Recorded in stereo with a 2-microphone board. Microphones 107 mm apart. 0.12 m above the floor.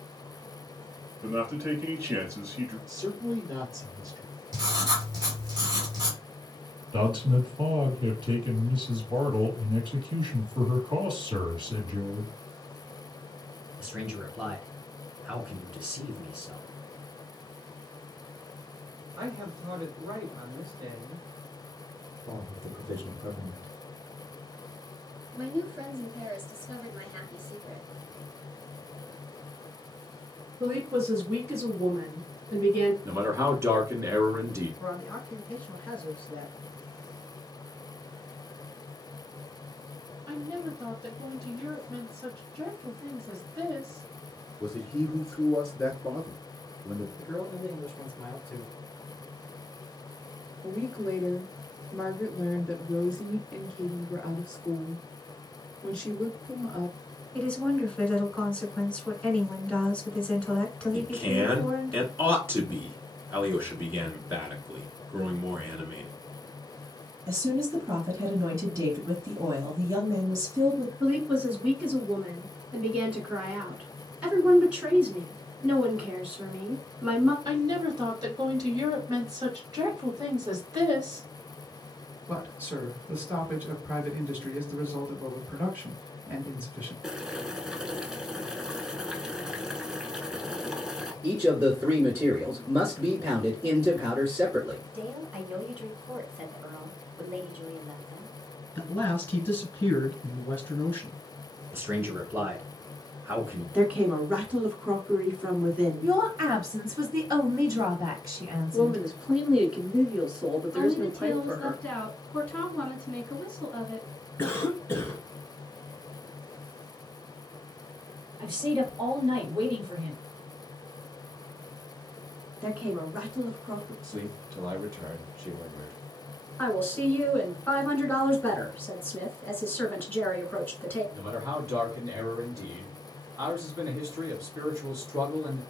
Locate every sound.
1.2 s a man speaking: 30° right (ahead or behind), 1.3 m
2.9 s a man speaking: 35° right (ahead or behind), 1.8 m
4.5 s writing: 40° right (ahead or behind), 2 m
6.9 s a man speaking: 50° right (ahead or behind), 2 m
13.8 s a man speaking: 10° right (ahead or behind), 1.2 m
19.1 s a man speaking: 35° right (ahead or behind), 1.8 m
22.3 s a man speaking: 35° right (ahead or behind), 1.8 m
25.3 s a woman speaking: 20° right (ahead or behind), 1.8 m
30.6 s a woman speaking: 25° right (ahead or behind), 1.5 m
33.0 s a man speaking: 30° right (ahead or behind), 1.2 m
34.8 s a man speaking: 15° left (ahead or behind), 1.1 m
40.3 s a woman speaking: 30° right (ahead or behind), 1.5 m
44.6 s a man speaking: 10° left (ahead or behind), 1.8 m
47.2 s a man speaking: 10° left (ahead or behind), 1.9 m
50.6 s a woman speaking: 10° left (ahead or behind), 1.5 m
57.3 s a woman speaking: 10° left (ahead or behind), 1.0 m
60.9 s a man speaking: 20° right (ahead or behind), 1.1 m
67.3 s a woman speaking: 30° right (ahead or behind), 2 m
71.0 s a woman speaking: 10° right (ahead or behind), 1.3 m
77.5 s a woman speaking: 40° right (ahead or behind), 1.5 m
82.3 s a man speaking: 15° right (ahead or behind), 2.0 m
87.0 s boiling: 5° right (ahead or behind), 0.6 m
91.2 s a man speaking: 30° right (ahead or behind), 1.9 m
94.9 s a woman speaking: 15° right (ahead or behind), 1.2 m
98.8 s a man speaking: 20° left (ahead or behind), 1.4 m
101.7 s a man speaking: 20° right (ahead or behind), 1.1 m
103.7 s a woman speaking: 15° right (ahead or behind), 1.2 m
106.0 s a woman speaking: 35° right (ahead or behind), 1.5 m
108.7 s a woman speaking: 5° right (ahead or behind), 1.2 m
110.7 s a woman speaking: 10° left (ahead or behind), 1.5 m
114.4 s a cough: 25° left (ahead or behind), 1.3 m
118.4 s a woman speaking: 45° right (ahead or behind), 2 m
122.6 s a woman speaking: 15° right (ahead or behind), 1.1 m
124.0 s a man speaking: 40° right (ahead or behind), 1.3 m
126.6 s a woman speaking: 20° left (ahead or behind), 1.1 m
131.1 s a man speaking: 30° right (ahead or behind), 1.7 m